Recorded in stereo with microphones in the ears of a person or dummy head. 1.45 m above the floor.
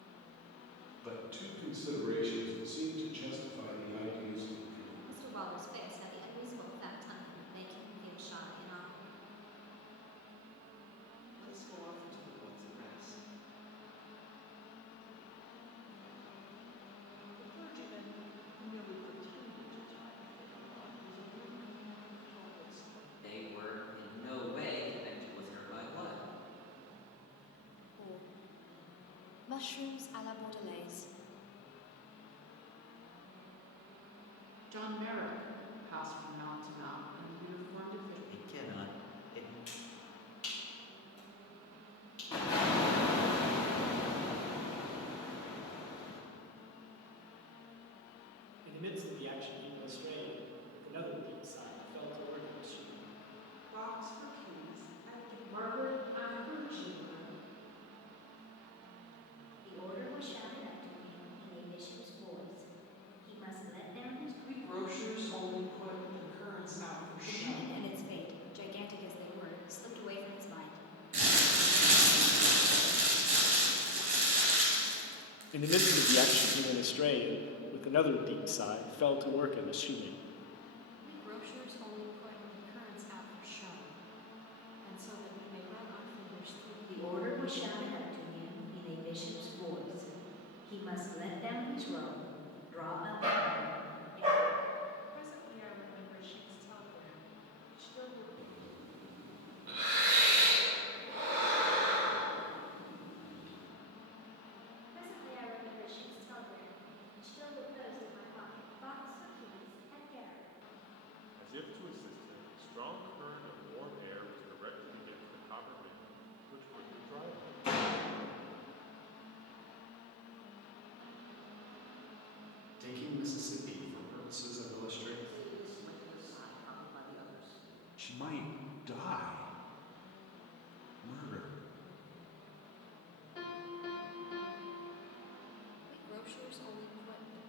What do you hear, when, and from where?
1.0 s a man speaking: centre (ahead or behind), 1.6 m; by 5.0 s 45° right (ahead or behind), 4 m
5.1 s a woman speaking: 85° right, 0.8 m
11.4 s a man speaking: 5° right (ahead or behind), 1.3 m
17.4 s a woman speaking: 20° left (ahead or behind), 0.9 m
23.2 s a man speaking: 55° left (ahead or behind), 1.5 m
28.0 s a woman speaking: 80° left, 0.7 m
34.7 s a woman speaking: 80° right, 0.8 m
38.3 s a man speaking: 70° left (ahead or behind), 1.2 m
39.7 s a finger snap: 40° left (ahead or behind), 1.9 m
42.3 s an explosion: 25° left (ahead or behind), 1.3 m
48.6 s a man speaking: 70° right (ahead or behind), 1.1 m
53.7 s a woman speaking: 70° right (ahead or behind), 1.4 m
55.5 s a woman speaking: 30° right (ahead or behind), 1.4 m
59.6 s a woman speaking: 5° right (ahead or behind), 2.5 m
64.4 s a woman speaking: centre (ahead or behind), 3 m
67.3 s a woman speaking: 85° left, 1.1 m
71.1 s crumpling: 45° right (ahead or behind), 1.7 m
75.5 s a man speaking: 80° left, 0.6 m
81.0 s a woman speaking: 10° right (ahead or behind), 1.0 m
86.9 s a woman speaking: centre (ahead or behind), 2 m
93.2 s a dog barking: 35° right (ahead or behind), 2 m
95.1 s a woman speaking: 45° left (ahead or behind), 1.5 m
98.4 s breathing: 50° right (ahead or behind), 2 m
104.9 s a woman speaking: centre (ahead or behind), 3 m
108.8 s a woman speaking: 5° left (ahead or behind), 0.9 m
111.4 s a man speaking: 20° right (ahead or behind), 0.6 m
117.6 s a door slam: 35° left (ahead or behind), 1.1 m
122.8 s a man speaking: 60° right (ahead or behind), 1.6 m
125.2 s a man speaking: 75° right (ahead or behind), 0.7 m
128.0 s a man speaking: 50° left (ahead or behind), 0.5 m
133.3 s a piano: 25° left (ahead or behind), 2.5 m
135.9 s a woman speaking: 55° left (ahead or behind), 0.9 m